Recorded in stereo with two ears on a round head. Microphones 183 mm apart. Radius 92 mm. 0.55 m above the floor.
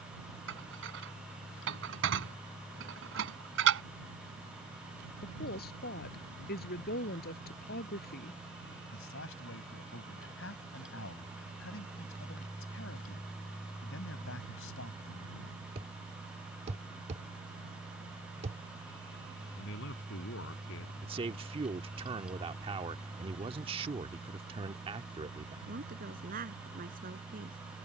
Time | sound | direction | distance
0.5 | dishes clattering | 70° right (ahead or behind) | ?
5.2 | a woman speaking | 50° left (ahead or behind) | ?
8.9 | a man speaking | 65° left (ahead or behind) | ?
15.8 | a thud | 30° right (ahead or behind) | ?
19.6 | a man speaking | 70° left (ahead or behind) | ?
21.0 | a man speaking | 25° right (ahead or behind) | ?
25.7 | a woman speaking | 45° right (ahead or behind) | ?